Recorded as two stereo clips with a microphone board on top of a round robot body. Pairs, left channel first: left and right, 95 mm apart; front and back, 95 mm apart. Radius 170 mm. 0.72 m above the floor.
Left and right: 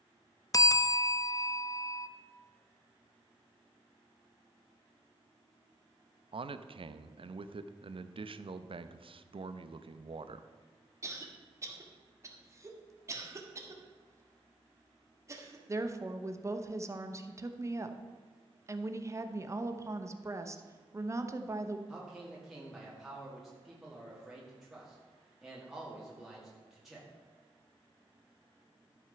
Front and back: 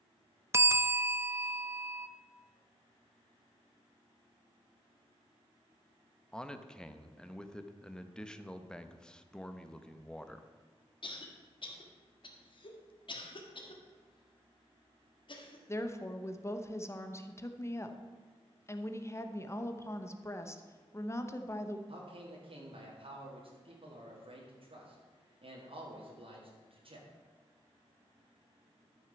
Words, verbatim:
On it came, and with it an additional bank of stormy-looking water. Therefore with both his arms he took me up, and when he had me all upon his breast, remounted by the... How came the king by a power which the people are afraid to trust, and always obliged to check?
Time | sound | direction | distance
0.5 | a bell | 125° left | 0.7 m
6.3 | a man speaking | 80° right | 0.8 m
11.0 | a cough | 30° right | 2 m
15.7 | a woman speaking | 45° right | 1.1 m
21.9 | a man speaking | straight behind | 2.5 m